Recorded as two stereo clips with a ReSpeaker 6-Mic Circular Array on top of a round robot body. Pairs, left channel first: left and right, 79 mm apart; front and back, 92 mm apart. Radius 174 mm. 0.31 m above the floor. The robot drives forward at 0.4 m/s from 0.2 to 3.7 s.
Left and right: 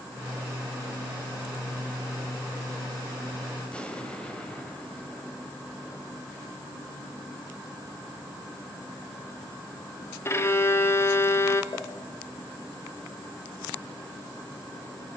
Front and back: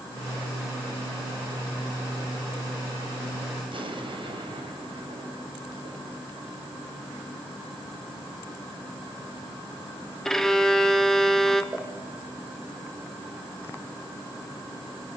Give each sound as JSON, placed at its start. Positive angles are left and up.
{"t": 3.7, "sound": "an explosion", "azimuth_deg": 165, "distance_m": 3.5}
{"t": 10.2, "sound": "a violin", "azimuth_deg": 80, "distance_m": 1.7}
{"t": 11.7, "sound": "a pop", "azimuth_deg": 120, "distance_m": 5.0}